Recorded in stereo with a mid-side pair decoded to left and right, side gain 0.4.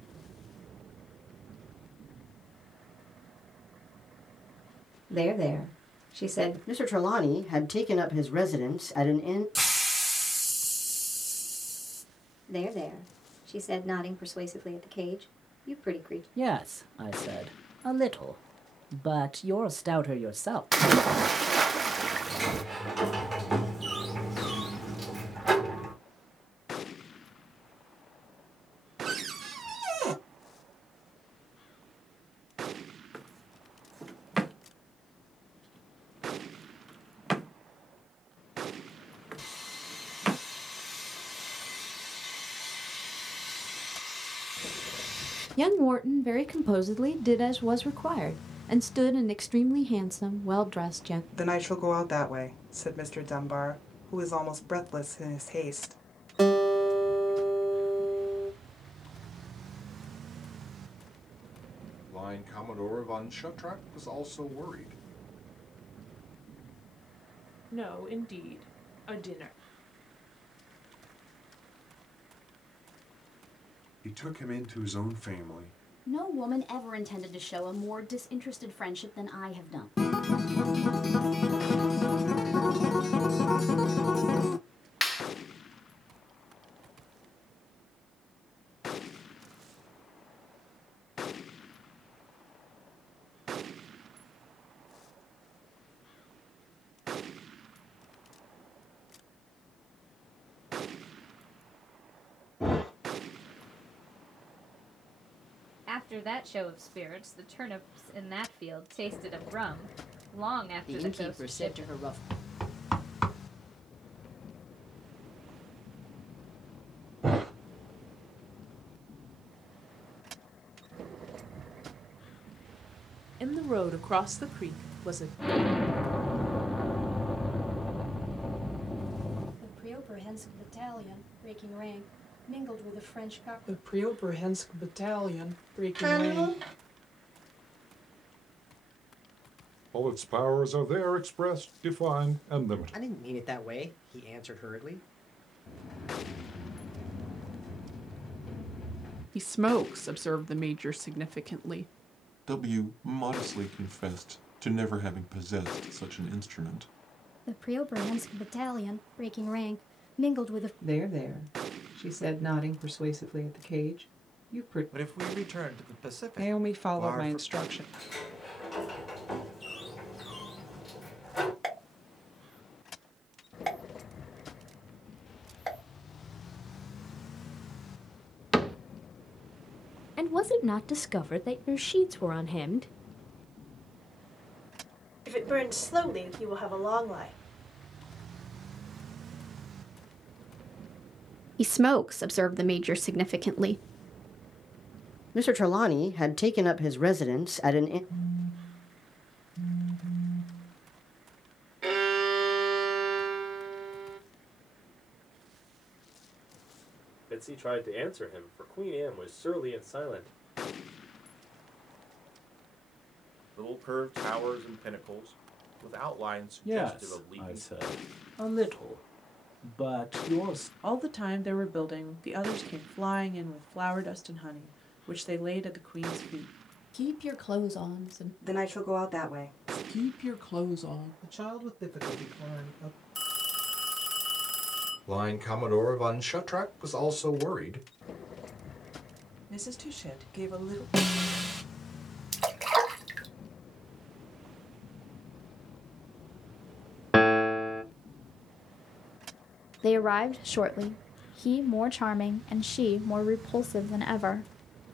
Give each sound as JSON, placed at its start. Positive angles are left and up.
{"t": 5.1, "sound": "a woman speaking", "azimuth_deg": -5, "distance_m": 1.7}
{"t": 6.7, "sound": "a man speaking", "azimuth_deg": 45, "distance_m": 1.5}
{"t": 9.6, "sound": "a hiss", "azimuth_deg": -5, "distance_m": 1.5}
{"t": 12.5, "sound": "a woman speaking", "azimuth_deg": 10, "distance_m": 2.0}
{"t": 16.4, "sound": "a man speaking", "azimuth_deg": -35, "distance_m": 0.7}
{"t": 20.7, "sound": "a splash", "azimuth_deg": -35, "distance_m": 0.7}
{"t": 22.3, "sound": "a sliding door", "azimuth_deg": -20, "distance_m": 1.1}
{"t": 29.1, "sound": "a cupboard door", "azimuth_deg": -65, "distance_m": 0.9}
{"t": 33.1, "sound": "a drawer", "azimuth_deg": -20, "distance_m": 0.6}
{"t": 39.4, "sound": "sawing", "azimuth_deg": 30, "distance_m": 1.5}
{"t": 45.6, "sound": "a woman speaking", "azimuth_deg": -5, "distance_m": 0.6}
{"t": 51.3, "sound": "a woman speaking", "azimuth_deg": 35, "distance_m": 1.2}
{"t": 56.4, "sound": "a guitar", "azimuth_deg": -10, "distance_m": 1.2}
{"t": 62.1, "sound": "a man speaking", "azimuth_deg": 30, "distance_m": 2.0}
{"t": 67.7, "sound": "a woman speaking", "azimuth_deg": 20, "distance_m": 1.5}
{"t": 74.0, "sound": "a man speaking", "azimuth_deg": 5, "distance_m": 1.4}
{"t": 76.1, "sound": "a woman speaking", "azimuth_deg": 45, "distance_m": 1.4}
{"t": 80.0, "sound": "a guitar", "azimuth_deg": 40, "distance_m": 0.5}
{"t": 85.0, "sound": "a clap", "azimuth_deg": 25, "distance_m": 2.0}
{"t": 102.6, "sound": "a thud", "azimuth_deg": 10, "distance_m": 1.9}
{"t": 105.9, "sound": "a woman speaking", "azimuth_deg": -40, "distance_m": 0.7}
{"t": 110.9, "sound": "a woman speaking", "azimuth_deg": 20, "distance_m": 1.1}
{"t": 112.3, "sound": "knocking", "azimuth_deg": -5, "distance_m": 2.5}
{"t": 117.2, "sound": "a thud", "azimuth_deg": -25, "distance_m": 1.3}
{"t": 123.4, "sound": "a woman speaking", "azimuth_deg": -40, "distance_m": 0.9}
{"t": 125.4, "sound": "an explosion", "azimuth_deg": 5, "distance_m": 1.2}
{"t": 129.6, "sound": "a woman speaking", "azimuth_deg": 0, "distance_m": 2.5}
{"t": 133.7, "sound": "a woman speaking", "azimuth_deg": 10, "distance_m": 2.5}
{"t": 135.9, "sound": "a child speaking", "azimuth_deg": -40, "distance_m": 1.2}
{"t": 139.9, "sound": "a man speaking", "azimuth_deg": -65, "distance_m": 0.8}
{"t": 142.9, "sound": "a man speaking", "azimuth_deg": 25, "distance_m": 1.1}
{"t": 145.7, "sound": "a sliding door", "azimuth_deg": 50, "distance_m": 1.2}
{"t": 149.3, "sound": "a woman speaking", "azimuth_deg": -20, "distance_m": 0.7}
{"t": 152.5, "sound": "a man speaking", "azimuth_deg": -45, "distance_m": 1.1}
{"t": 157.5, "sound": "a woman speaking", "azimuth_deg": 20, "distance_m": 0.8}
{"t": 160.8, "sound": "a woman speaking", "azimuth_deg": -15, "distance_m": 1.6}
{"t": 164.9, "sound": "a man speaking", "azimuth_deg": -40, "distance_m": 1.0}
{"t": 166.4, "sound": "a woman speaking", "azimuth_deg": -10, "distance_m": 0.8}
{"t": 167.9, "sound": "a sliding door", "azimuth_deg": 20, "distance_m": 1.6}
{"t": 171.6, "sound": "a pop", "azimuth_deg": -5, "distance_m": 1.6}
{"t": 178.5, "sound": "a cupboard door", "azimuth_deg": -10, "distance_m": 0.8}
{"t": 180.2, "sound": "a woman speaking", "azimuth_deg": 25, "distance_m": 0.5}
{"t": 185.3, "sound": "a woman speaking", "azimuth_deg": 5, "distance_m": 2.5}
{"t": 191.6, "sound": "a woman speaking", "azimuth_deg": -30, "distance_m": 0.5}
{"t": 195.3, "sound": "a man speaking", "azimuth_deg": 35, "distance_m": 0.6}
{"t": 198.1, "sound": "a phone buzzing", "azimuth_deg": -10, "distance_m": 1.9}
{"t": 201.8, "sound": "a violin", "azimuth_deg": -45, "distance_m": 0.9}
{"t": 207.3, "sound": "a man speaking", "azimuth_deg": 10, "distance_m": 2.0}
{"t": 213.6, "sound": "a man speaking", "azimuth_deg": -60, "distance_m": 0.9}
{"t": 216.7, "sound": "a man speaking", "azimuth_deg": 15, "distance_m": 1.3}
{"t": 220.8, "sound": "a woman speaking", "azimuth_deg": -5, "distance_m": 1.2}
{"t": 226.9, "sound": "a woman speaking", "azimuth_deg": 65, "distance_m": 0.9}
{"t": 228.4, "sound": "a woman speaking", "azimuth_deg": 10, "distance_m": 1.6}
{"t": 229.9, "sound": "a woman speaking", "azimuth_deg": 55, "distance_m": 1.2}
{"t": 231.2, "sound": "a man speaking", "azimuth_deg": -35, "distance_m": 1.0}
{"t": 233.2, "sound": "a phone ringing", "azimuth_deg": 15, "distance_m": 1.4}
{"t": 235.1, "sound": "a man speaking", "azimuth_deg": 10, "distance_m": 2.0}
{"t": 239.5, "sound": "a woman speaking", "azimuth_deg": -10, "distance_m": 1.8}
{"t": 240.9, "sound": "a snare drum", "azimuth_deg": 0, "distance_m": 1.3}
{"t": 242.3, "sound": "a splash", "azimuth_deg": -35, "distance_m": 1.3}
{"t": 247.1, "sound": "a piano", "azimuth_deg": 10, "distance_m": 0.6}
{"t": 249.8, "sound": "a woman speaking", "azimuth_deg": 60, "distance_m": 0.6}